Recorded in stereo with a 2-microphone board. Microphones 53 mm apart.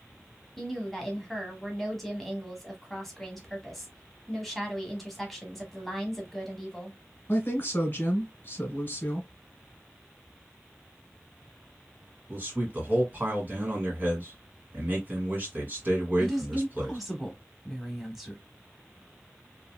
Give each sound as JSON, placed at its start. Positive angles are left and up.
{"t": 0.6, "sound": "a woman speaking", "side_deg": 0, "distance_m": 1.0}
{"t": 7.3, "sound": "a woman speaking", "side_deg": 35, "distance_m": 1.4}
{"t": 12.3, "sound": "a man speaking", "side_deg": -35, "distance_m": 1.4}
{"t": 16.2, "sound": "a woman speaking", "side_deg": -5, "distance_m": 1.0}